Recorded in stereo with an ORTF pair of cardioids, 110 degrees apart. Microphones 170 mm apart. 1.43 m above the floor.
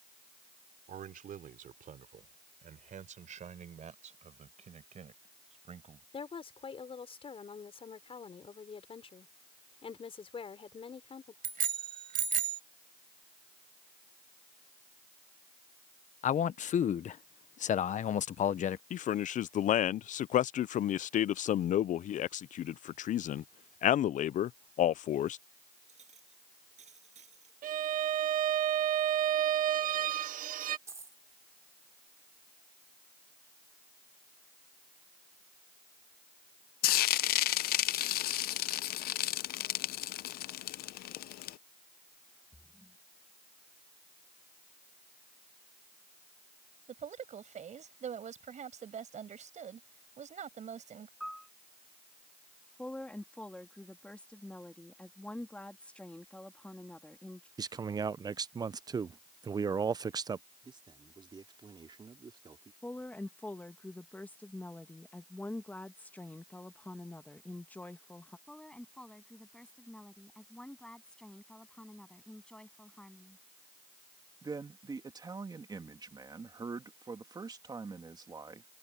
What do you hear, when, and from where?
0.9 s a man speaking: 55° right; by 6.0 s 40° right
6.1 s a woman speaking: 35° left
11.4 s a bicycle bell: 55° right
16.2 s a man speaking: 50° left
18.9 s a man speaking: 50° left
25.9 s a clink: 40° right
27.6 s a violin: 55° right
30.9 s a dropped coin: 20° right
36.8 s frying: 70° left
42.5 s a splash: 10° left
46.9 s a woman speaking: 45° right
51.2 s a piano: straight ahead
52.8 s a woman speaking: 5° left
57.6 s a man speaking: 25° right
60.6 s a man speaking: 25° right
62.8 s a woman speaking: 10° left
68.5 s a woman speaking: 5° left
74.4 s a man speaking: 25° right